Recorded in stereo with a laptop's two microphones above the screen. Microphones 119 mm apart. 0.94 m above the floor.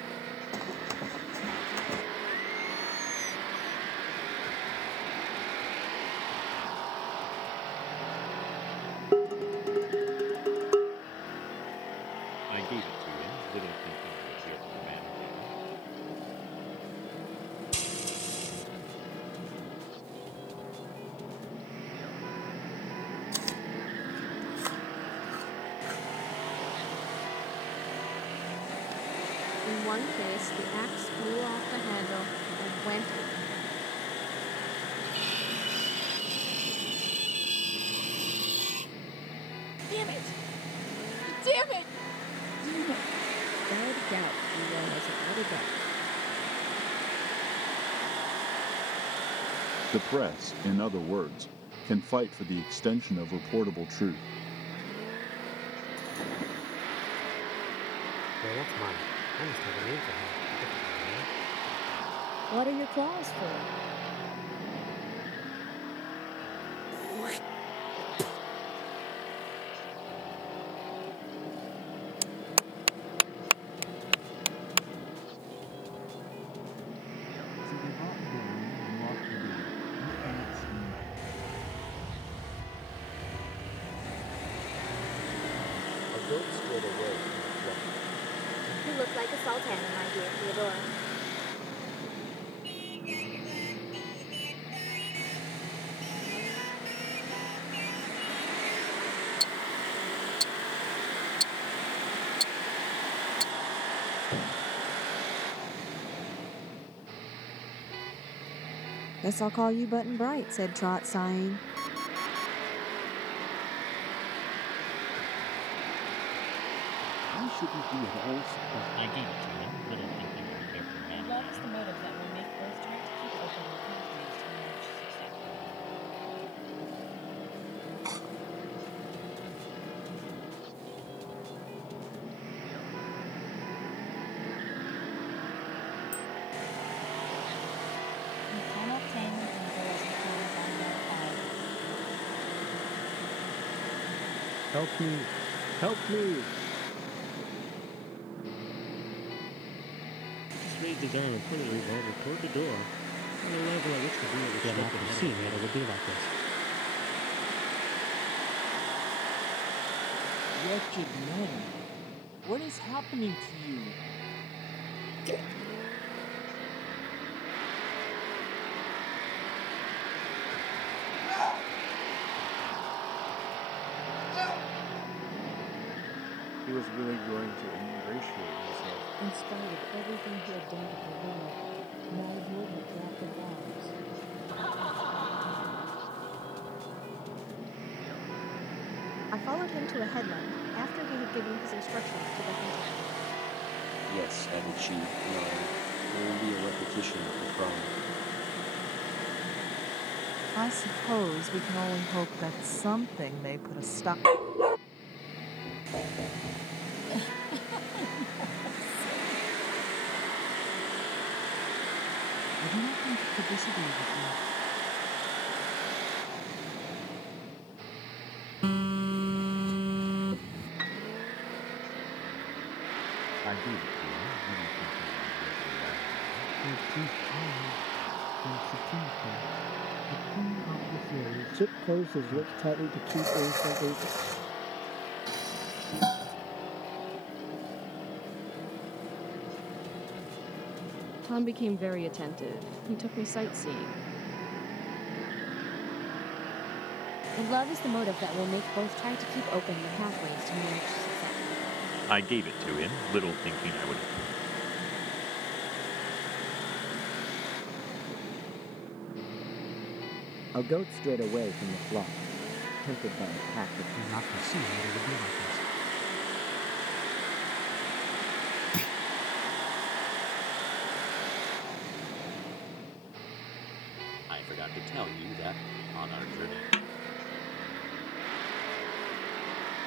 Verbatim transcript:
In one case, the axe flew off the handle and went Damn it! Damn it! Damn it! Bad gout, you realize another doubt. The press, in other words, can fight for the extension of reportable truth. Okay, that's mine. I must have a name for him. What are your claws for? A goat strayed away from the flock. You look like a sultana, my dear Theodora. Guess I'll call you Button Bright, said Trot, sighing. Why shouldn't you have also? I gave it to him, but I think he won't care for the man. Love is the motive that will make both try to keep open the pathways to marriage success. You cannot tame the evil as the king by your eye. Help me! Help me! Raised his arm and pointed the revolver toward the door. On the level at which the door was struck ahead. Seen that it would be like this. Wretched men, what is happening to you? He was really going to ingratiate himself. In spite of everything he had done to Corona, Malwood had dropped the bombs. I followed him to a headland after he had given his instructions to the hunter. Yes, added she, knowing there will be a repetition of the crime. I suppose we can only hope that something may put a stop. I do not think I could disagree with you. I gave it to you. What do you think you will do? It is I, Constantine, the queen of the fairies. Chip closed his lips tightly to keep things from open. Tom became very attentive. He took me sightseeing. And love is the motive that will make both try to keep open the pathways to marriage success. I gave it to him, little thinking I would have. A goat strayed away from the flock, tempted by a pack that could not foresee what it would be like this. I forgot to tell you that on our journey.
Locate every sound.
0.5 s running footsteps: 25° right (ahead or behind); by 2.0 s 20° right (ahead or behind)
2.2 s singing: 80° left
9.1 s dishes clattering: 20° right (ahead or behind)
12.5 s a man speaking: 80° right
17.7 s frying: 80° left
23.3 s chewing: 25° right (ahead or behind)
29.6 s a woman speaking: 25° left (ahead or behind)
35.0 s cutlery clinking: 85° right
39.9 s a shout: 45° left (ahead or behind)
43.7 s a woman speaking: 75° right (ahead or behind)
49.9 s a man speaking: 30° right (ahead or behind)
56.0 s a splash: 35° left (ahead or behind)
58.4 s a man speaking: 10° right (ahead or behind)
62.5 s a woman speaking: 65° right (ahead or behind)
66.9 s throat clearing: centre (ahead or behind)
72.2 s a clap: 50° right (ahead or behind)
77.7 s a man speaking: 85° left
80.1 s a dog barking: centre (ahead or behind)
86.1 s a man speaking: 50° left (ahead or behind)
88.8 s a woman speaking: 10° left (ahead or behind)
92.6 s singing: 70° right (ahead or behind)
99.4 s ticking: 5° left (ahead or behind)
104.3 s a thud: 80° left
109.2 s a woman speaking: 25° left (ahead or behind)
111.8 s an alarm clock: 5° right (ahead or behind)
117.3 s a man speaking: 50° right (ahead or behind)
119.0 s a man speaking: 85° left
121.1 s a woman speaking: 75° left (ahead or behind)
128.0 s tearing paper: 30° right (ahead or behind)
136.1 s a bicycle bell: 45° left (ahead or behind)
138.5 s a woman speaking: 65° left (ahead or behind)
144.7 s a man speaking: 30° right (ahead or behind)
150.5 s a man speaking: 85° left
154.6 s a man speaking: 55° right (ahead or behind)
160.5 s a man speaking: 50° left (ahead or behind)
165.2 s a splash: 70° left (ahead or behind)
171.3 s a shout: 5° left (ahead or behind)
176.7 s a man speaking: 25° right (ahead or behind)
179.2 s a woman speaking: 40° right (ahead or behind)
184.5 s laughter: 55° left (ahead or behind)
189.3 s a woman speaking: 30° right (ahead or behind)
194.1 s a man speaking: 60° right (ahead or behind)
200.6 s a woman speaking: 25° right (ahead or behind)
204.2 s a dog barking: 50° right (ahead or behind)
205.7 s knocking: 25° left (ahead or behind)
207.1 s a giggle: 45° left (ahead or behind)
212.6 s a woman speaking: 60° left (ahead or behind)
218.6 s a phone buzzing: 50° right (ahead or behind)
220.8 s a piano: 15° right (ahead or behind)
223.4 s a man speaking: 35° right (ahead or behind)
226.6 s a man speaking: 35° left (ahead or behind)
231.5 s a man speaking: 65° right (ahead or behind)
233.1 s a sliding door: 30° right (ahead or behind)
235.3 s dishes clattering: 35° right (ahead or behind)
241.2 s a woman speaking: 10° right (ahead or behind)
247.4 s a woman speaking: 30° right (ahead or behind)
252.1 s a man speaking: 10° right (ahead or behind)
254.2 s a cupboard door: 50° right (ahead or behind)
260.5 s a man speaking: 15° right (ahead or behind)
263.9 s a man speaking: 30° left (ahead or behind)
268.7 s a clunk: 10° left (ahead or behind)
274.3 s a man speaking: 50° right (ahead or behind)
276.7 s a snare drum: 60° left (ahead or behind)